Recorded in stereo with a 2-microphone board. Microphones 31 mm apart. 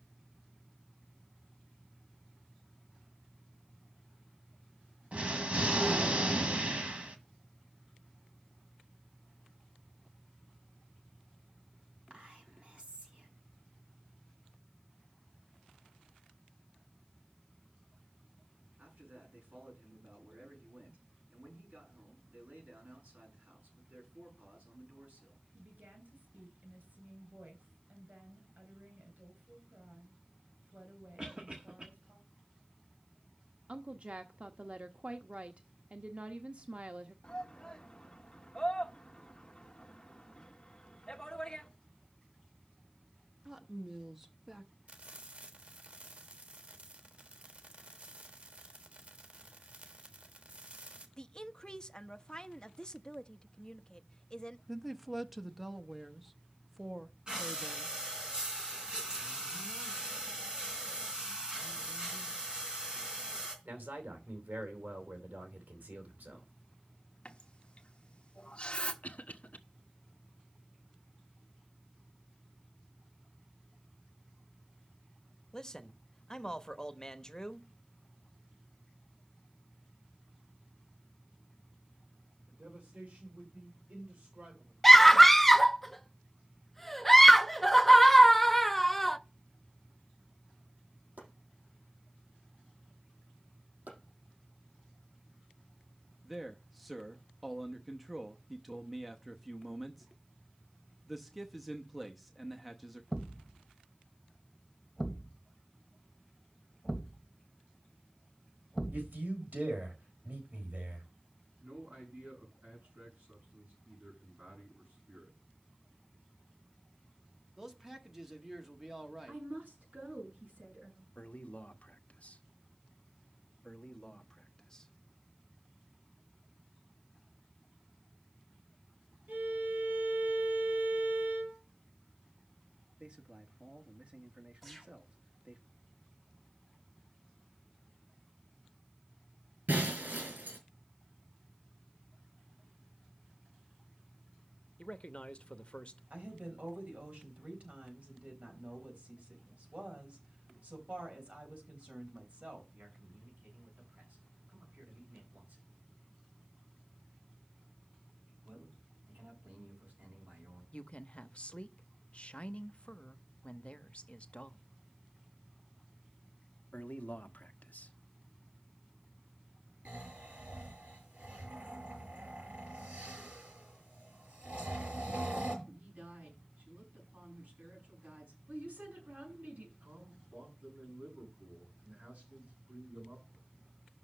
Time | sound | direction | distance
5.1 | an explosion | 40° right (ahead or behind) | 1.5 m
12.1 | whispering | 40° right (ahead or behind) | 4.5 m
18.8 | a man speaking | 65° right (ahead or behind) | 7 m
25.5 | a woman speaking | 65° right (ahead or behind) | 4.5 m
31.2 | a cough | 25° right (ahead or behind) | 1.3 m
33.7 | a woman speaking | 45° right (ahead or behind) | 0.7 m
37.2 | a shout | 25° left (ahead or behind) | 1.9 m
43.5 | a woman speaking | 15° right (ahead or behind) | 1.3 m
44.9 | frying | 45° right (ahead or behind) | 1.3 m
51.2 | a woman speaking | 25° left (ahead or behind) | 0.7 m
54.7 | a woman speaking | 5° right (ahead or behind) | 0.8 m
57.3 | breathing | 25° right (ahead or behind) | 3.5 m
63.6 | a man speaking | 75° right (ahead or behind) | 3 m
67.2 | a running tap | 30° left (ahead or behind) | 1.2 m
69.0 | a cough | 50° left (ahead or behind) | 1.3 m
75.5 | a man speaking | 20° left (ahead or behind) | 0.8 m
82.5 | a man speaking | 60° right (ahead or behind) | 3 m
84.8 | a scream | 5° left (ahead or behind) | 0.6 m
91.2 | chopping | 70° right (ahead or behind) | 5.5 m
96.2 | a man speaking | 5° right (ahead or behind) | 0.8 m
103.1 | a thud | 5° left (ahead or behind) | 1.8 m
108.9 | a man speaking | 70° right (ahead or behind) | 4.5 m
111.6 | a man speaking | 60° right (ahead or behind) | 6.5 m
117.6 | a man speaking | 15° right (ahead or behind) | 1.4 m
119.3 | a woman speaking | 60° right (ahead or behind) | 6 m
121.2 | a man speaking | 45° left (ahead or behind) | 1.1 m
123.6 | a man speaking | 20° left (ahead or behind) | 1.6 m
129.3 | a violin | 75° right (ahead or behind) | 4.5 m
133.0 | a man speaking | 40° right (ahead or behind) | 1.5 m
134.6 | a gunshot | centre (ahead or behind) | 5 m
139.7 | breaking glass | 65° right (ahead or behind) | 4.5 m
144.8 | a man speaking | 35° left (ahead or behind) | 0.8 m
146.1 | a woman speaking | 50° right (ahead or behind) | 3.5 m
152.7 | a man speaking | 70° right (ahead or behind) | 6.5 m
158.4 | a man speaking | 70° right (ahead or behind) | 6.5 m
160.7 | a woman speaking | 35° left (ahead or behind) | 0.6 m
166.7 | a man speaking | 55° left (ahead or behind) | 0.9 m
169.8 | snoring | 65° right (ahead or behind) | 7 m
175.7 | a woman speaking | 65° right (ahead or behind) | 6.5 m
178.5 | a woman speaking | 70° right (ahead or behind) | 6 m
179.8 | a man speaking | 70° right (ahead or behind) | 6.5 m